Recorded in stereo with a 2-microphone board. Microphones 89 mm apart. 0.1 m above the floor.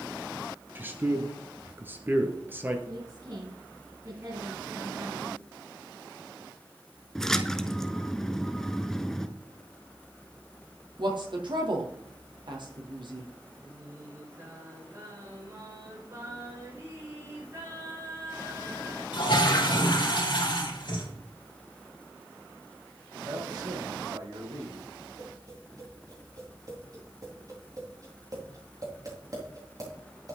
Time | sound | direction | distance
0.8 | a man speaking | 25° right (ahead or behind) | 1.5 m
2.9 | a woman speaking | 40° right (ahead or behind) | 5 m
7.2 | a splash | 5° left (ahead or behind) | 0.7 m
11.0 | a woman speaking | 60° right (ahead or behind) | 3 m
13.6 | singing | 40° right (ahead or behind) | 5.5 m
19.1 | a toilet flushing | 60° left (ahead or behind) | 3.5 m
23.1 | a man speaking | 55° right (ahead or behind) | 4.5 m
25.2 | tapping | 45° right (ahead or behind) | 5.5 m